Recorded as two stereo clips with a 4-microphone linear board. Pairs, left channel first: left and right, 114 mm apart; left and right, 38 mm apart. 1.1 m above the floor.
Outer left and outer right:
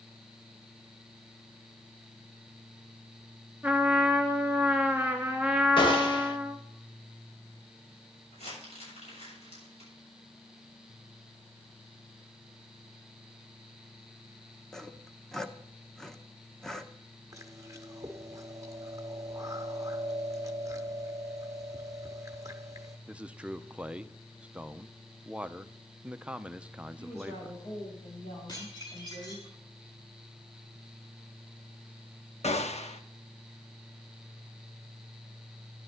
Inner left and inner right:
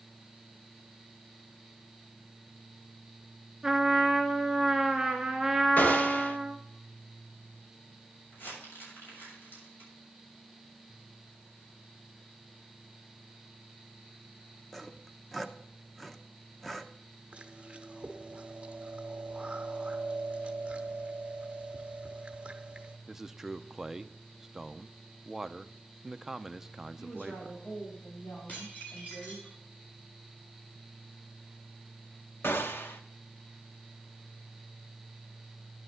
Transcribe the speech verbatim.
This is true of clay, stone, water, and the commonest kinds of labor.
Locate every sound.
3.6 s a trumpet: 10° right (ahead or behind), 2 m
5.8 s a gunshot: 45° left (ahead or behind), 1.2 m
8.3 s crumpling: 65° left (ahead or behind), 6.5 m
14.7 s sawing: 5° left (ahead or behind), 0.8 m
17.3 s chewing: 25° right (ahead or behind), 0.8 m
23.1 s a man speaking: 10° right (ahead or behind), 0.5 m
27.0 s a woman speaking: 70° left (ahead or behind), 6.5 m
28.5 s dishes clattering: 40° left (ahead or behind), 6 m
32.4 s a gunshot: 70° left (ahead or behind), 1.0 m